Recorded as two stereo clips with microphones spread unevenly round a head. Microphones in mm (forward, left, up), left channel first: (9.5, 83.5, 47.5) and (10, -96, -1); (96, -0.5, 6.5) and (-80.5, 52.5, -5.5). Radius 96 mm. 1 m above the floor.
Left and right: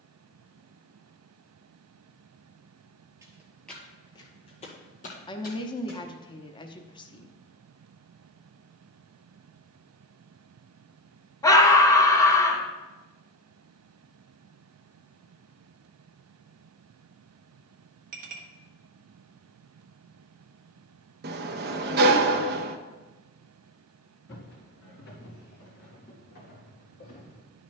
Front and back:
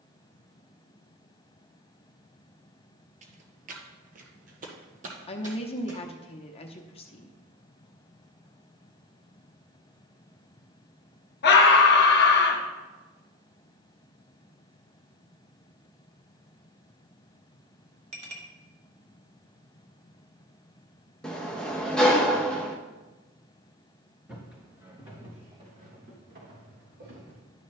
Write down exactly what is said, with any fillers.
I'm amazingly agitated, as you perceive.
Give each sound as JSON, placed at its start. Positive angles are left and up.
{"t": 3.2, "sound": "footsteps", "azimuth_deg": 180, "distance_m": 1.1}
{"t": 5.3, "sound": "a woman speaking", "azimuth_deg": 20, "distance_m": 0.8}
{"t": 11.4, "sound": "a scream", "azimuth_deg": 10, "distance_m": 1.2}
{"t": 18.1, "sound": "a clink", "azimuth_deg": -135, "distance_m": 1.2}
{"t": 21.2, "sound": "a sliding door", "azimuth_deg": -105, "distance_m": 0.7}
{"t": 24.3, "sound": "footsteps", "azimuth_deg": 80, "distance_m": 3.0}